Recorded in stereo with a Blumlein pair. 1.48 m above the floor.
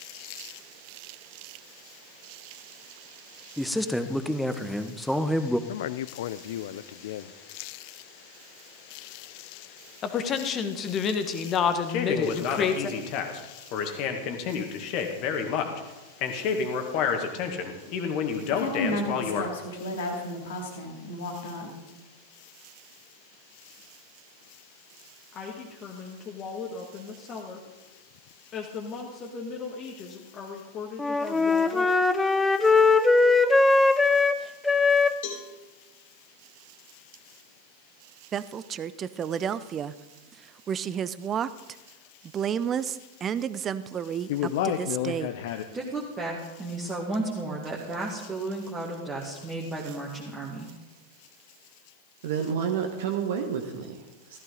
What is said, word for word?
The assistant, looking after him, saw him... From our new point of view, I looked again. A pretension to divinity not admitted Shaving was not an easy task, for his hand continued to shake very much, and shaving requires attention, even when you don't dance while you are... which lit out from the postern and walked on. I determined to wall it up in the cellar, as the monks of the Middle Ages are recorded to have walled up. Bethel Church of Philadelphia, where she has walked blameless and exemplary up to this day. Dick looked back, and he saw once more that vast billowing cloud of dust made by the marching army. Then why not come away with me?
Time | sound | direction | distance
3.6 | a man speaking | straight ahead | 1.0 m
5.7 | a man speaking | 55° left | 0.5 m
10.0 | a woman speaking | 25° left | 1.3 m
11.9 | a man speaking | 40° left | 2 m
18.5 | a woman speaking | 60° left | 3 m
25.3 | a woman speaking | 25° left | 1.6 m
31.0 | a flute | 5° left | 0.6 m
35.2 | a cowbell | 50° left | 2.5 m
38.3 | a woman speaking | 25° right | 0.5 m
44.3 | a man speaking | 55° left | 0.8 m
45.7 | a woman speaking | 15° right | 2 m
52.2 | a woman speaking | 55° right | 1.1 m